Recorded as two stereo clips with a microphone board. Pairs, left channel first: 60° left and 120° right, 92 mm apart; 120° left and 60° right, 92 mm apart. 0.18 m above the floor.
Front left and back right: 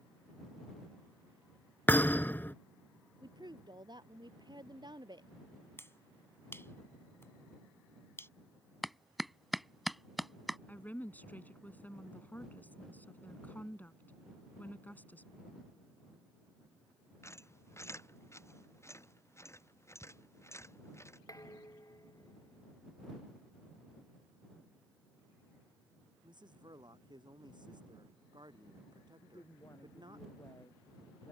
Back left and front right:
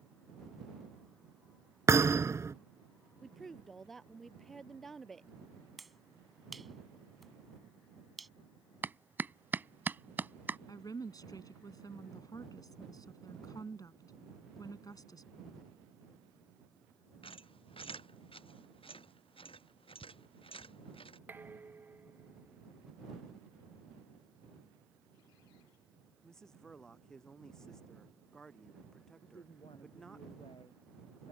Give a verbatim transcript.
We proved all that when we pared them down a bit. I remonstrated with them on the heartlessness of their conduct when Augustus Missus Verloc, his only sister, guardian, and protector, but not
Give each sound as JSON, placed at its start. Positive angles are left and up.
{"t": 1.9, "sound": "a thud", "azimuth_deg": -5}
{"t": 3.2, "sound": "a woman speaking", "azimuth_deg": -155}
{"t": 5.8, "sound": "a finger snap", "azimuth_deg": 30}
{"t": 8.8, "sound": "a clap", "azimuth_deg": -30}
{"t": 10.7, "sound": "a woman speaking", "azimuth_deg": 125}
{"t": 17.2, "sound": "a squeak", "azimuth_deg": 120}
{"t": 21.3, "sound": "dishes clattering", "azimuth_deg": 10}
{"t": 26.2, "sound": "a man speaking", "azimuth_deg": -155}
{"t": 29.2, "sound": "a woman speaking", "azimuth_deg": 115}